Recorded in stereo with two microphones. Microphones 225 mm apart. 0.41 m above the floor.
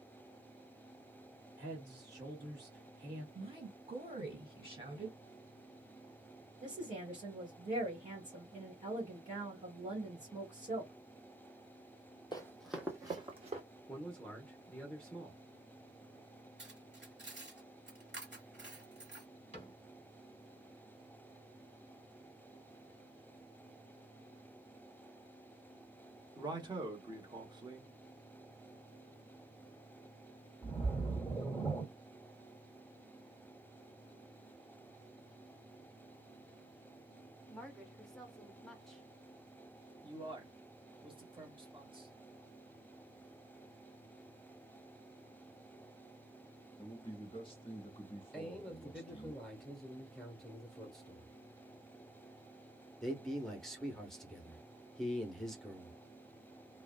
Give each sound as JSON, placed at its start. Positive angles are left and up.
{"t": 1.6, "sound": "a man speaking", "side_deg": -15, "distance_m": 1.5}
{"t": 3.4, "sound": "a woman speaking", "side_deg": -25, "distance_m": 1.8}
{"t": 6.6, "sound": "a woman speaking", "side_deg": -35, "distance_m": 1.3}
{"t": 12.3, "sound": "running footsteps", "side_deg": 20, "distance_m": 0.7}
{"t": 13.9, "sound": "a man speaking", "side_deg": 5, "distance_m": 0.8}
{"t": 16.6, "sound": "cutlery clinking", "side_deg": -50, "distance_m": 1.1}
{"t": 19.5, "sound": "a cupboard door", "side_deg": 25, "distance_m": 1.4}
{"t": 26.4, "sound": "a man speaking", "side_deg": -20, "distance_m": 1.0}
{"t": 30.6, "sound": "a splash", "side_deg": 0, "distance_m": 1.6}
{"t": 37.5, "sound": "a woman speaking", "side_deg": 0, "distance_m": 0.8}
{"t": 40.0, "sound": "a man speaking", "side_deg": -25, "distance_m": 1.3}
{"t": 46.8, "sound": "a man speaking", "side_deg": 25, "distance_m": 1.0}
{"t": 48.3, "sound": "a man speaking", "side_deg": 0, "distance_m": 1.1}
{"t": 53.0, "sound": "a man speaking", "side_deg": 0, "distance_m": 0.8}